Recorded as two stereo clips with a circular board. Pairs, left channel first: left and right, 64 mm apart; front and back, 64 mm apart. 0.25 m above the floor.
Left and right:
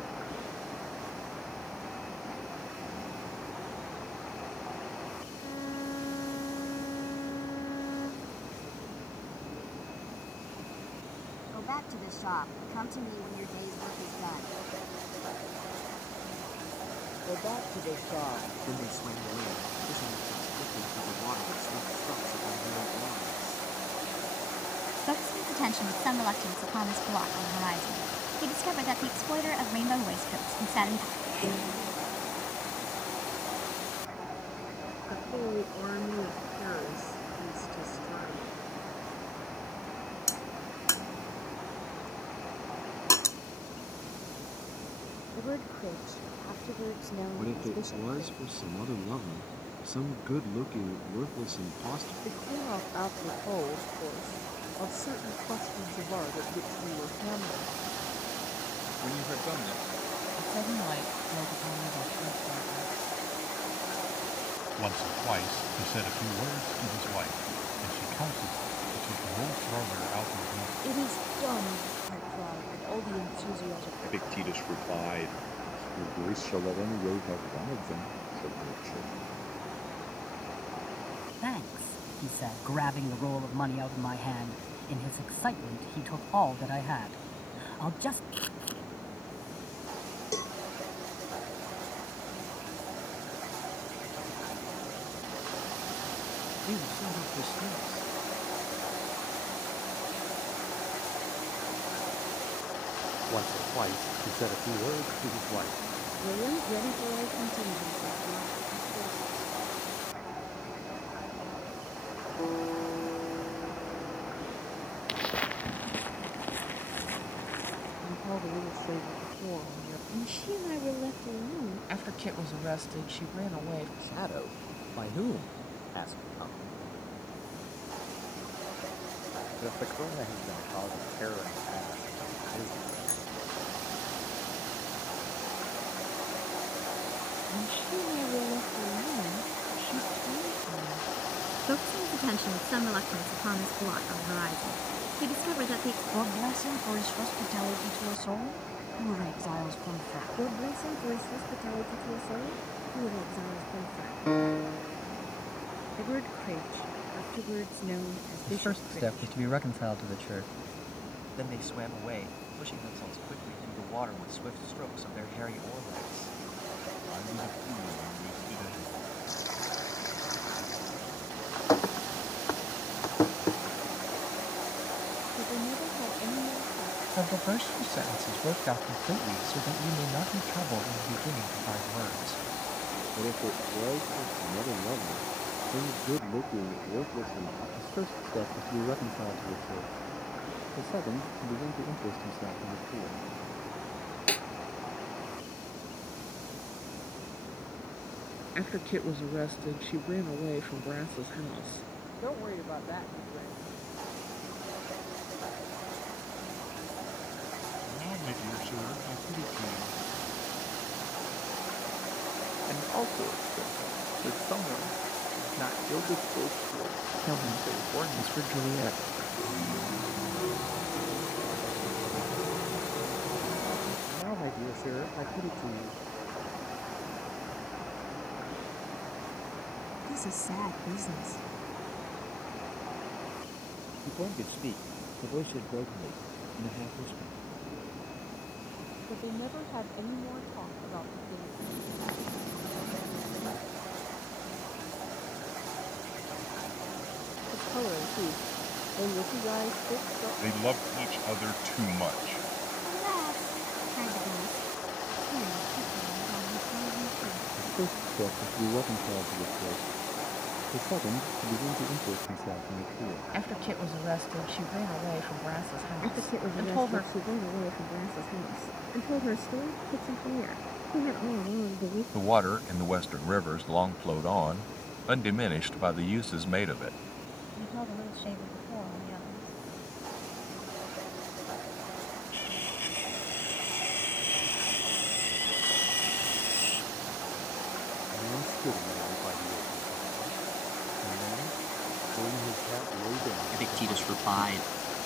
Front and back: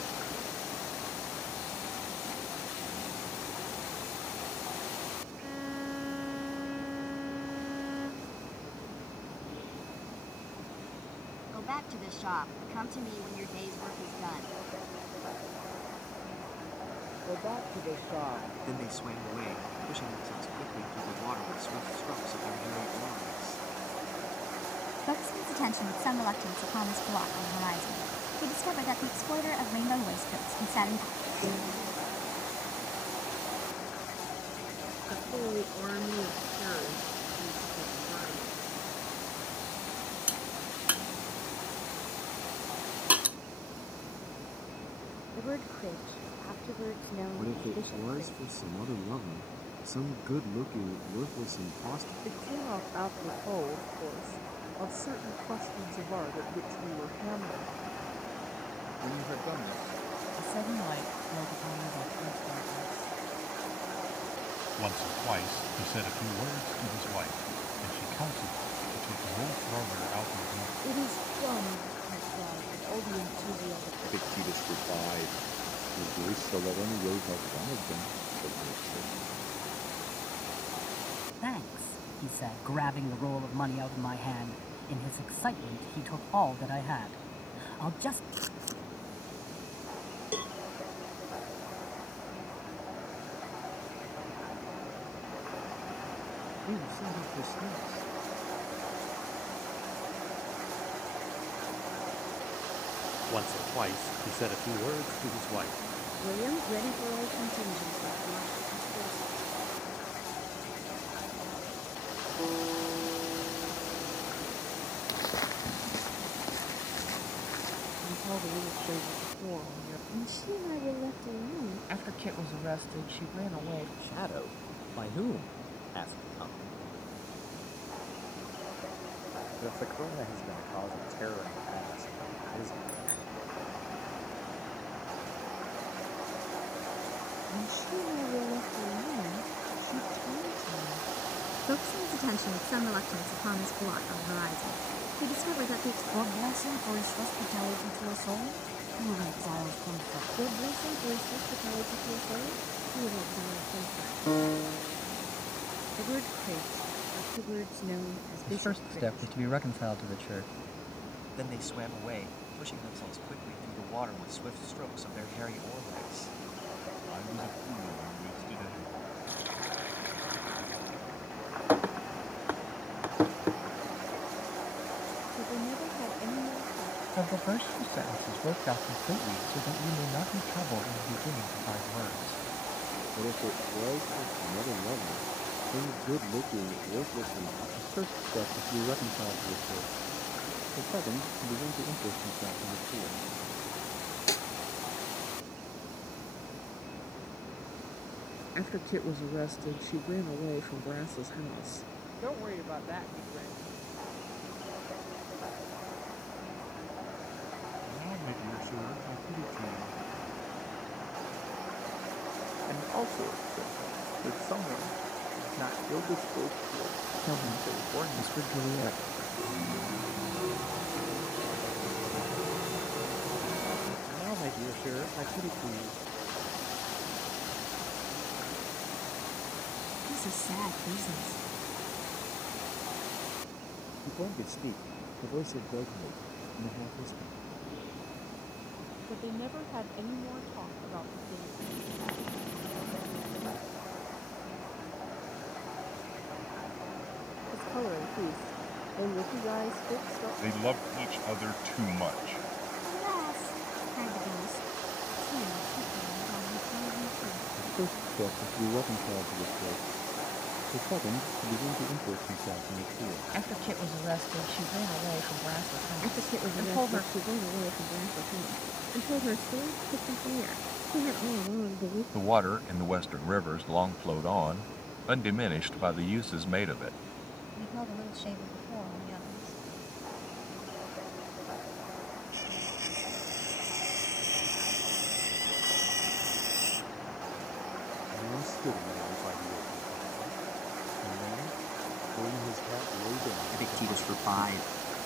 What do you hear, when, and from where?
5.4 s a violin: 100° left
11.5 s a woman speaking: 105° left
17.3 s a woman speaking: 130° left
18.7 s a man speaking: 80° left
25.1 s a woman speaking: 15° right
31.2 s dishes clattering: 150° left
35.1 s a woman speaking: 70° left
40.3 s a crack: 120° left
45.4 s a woman speaking: 65° left
47.4 s a man speaking: 160° right
52.2 s a woman speaking: 130° left
59.0 s a man speaking: 155° right
60.4 s a woman speaking: 30° left
64.8 s a man speaking: 140° left
70.8 s a woman speaking: 175° left
74.0 s a man speaking: 20° left
76.0 s a man speaking: 175° left
81.4 s a man speaking: 45° left
88.3 s scissors: 155° left
90.3 s a cowbell: 120° left
96.7 s a man speaking: straight behind
103.3 s a man speaking: 90° left
106.2 s a woman speaking: 85° left
112.4 s a guitar: 115° left
115.1 s footsteps: 15° left; by 117.9 s 35° left
118.0 s a woman speaking: 125° left
120.1 s a woman speaking: 165° right
121.9 s a woman speaking: 170° right
124.0 s a man speaking: 50° left
129.6 s a man speaking: 35° left
132.9 s a bicycle bell: 115° left
137.5 s a woman speaking: 155° left
141.7 s a woman speaking: 150° right
146.1 s a woman speaking: 160° left
150.4 s a woman speaking: 135° left
154.3 s a piano: 20° left
156.0 s a woman speaking: 145° left
158.5 s a man speaking: 45° left
161.4 s a man speaking: 80° left
167.0 s a man speaking: 40° right
169.3 s a running tap: 120° left
175.4 s a woman speaking: 55° left
177.2 s a man speaking: straight ahead
183.2 s a man speaking: 165° left
187.8 s a man speaking: 110° left
194.3 s a snare drum: 25° left
198.6 s a woman speaking: 20° left
202.2 s a woman speaking: 115° left
207.9 s a man speaking: straight behind
212.7 s a man speaking: 150° left
217.2 s a woman speaking: 20° left
219.4 s a chime: 115° left
224.1 s a man speaking: 120° left
230.1 s a woman speaking: 80° left
234.1 s a man speaking: 30° left
239.1 s a woman speaking: 130° left
241.6 s writing: 65° left
247.5 s a woman speaking: 45° left
250.4 s a man speaking: 160° right
252.8 s a woman speaking: 145° right
257.6 s a man speaking: 125° left
263.3 s a woman speaking: 130° right
266.0 s a woman speaking: 125° left
272.1 s a man speaking: 145° left
277.6 s a woman speaking: 90° left
282.3 s cutlery clinking: 145° left
288.1 s a man speaking: 150° left
293.5 s a man speaking: 175° right